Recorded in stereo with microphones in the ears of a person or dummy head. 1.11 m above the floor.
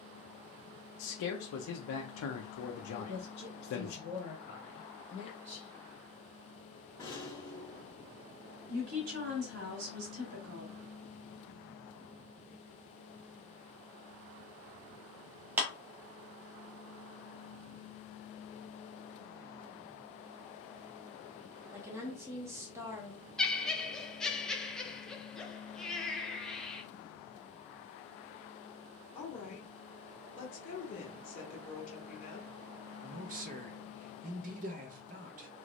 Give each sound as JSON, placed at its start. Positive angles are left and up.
{"t": 1.0, "sound": "a man speaking", "side_deg": 85, "distance_m": 0.5}
{"t": 3.0, "sound": "a woman speaking", "side_deg": 30, "distance_m": 1.7}
{"t": 5.4, "sound": "whispering", "side_deg": -50, "distance_m": 1.1}
{"t": 7.0, "sound": "a rattle", "side_deg": 15, "distance_m": 0.6}
{"t": 8.7, "sound": "a woman speaking", "side_deg": -75, "distance_m": 1.1}
{"t": 15.6, "sound": "a clap", "side_deg": -15, "distance_m": 0.8}
{"t": 21.7, "sound": "a woman speaking", "side_deg": -10, "distance_m": 0.6}
{"t": 23.4, "sound": "laughter", "side_deg": 5, "distance_m": 0.5}
{"t": 29.1, "sound": "a woman speaking", "side_deg": 40, "distance_m": 1.5}
{"t": 33.0, "sound": "a man speaking", "side_deg": -40, "distance_m": 0.5}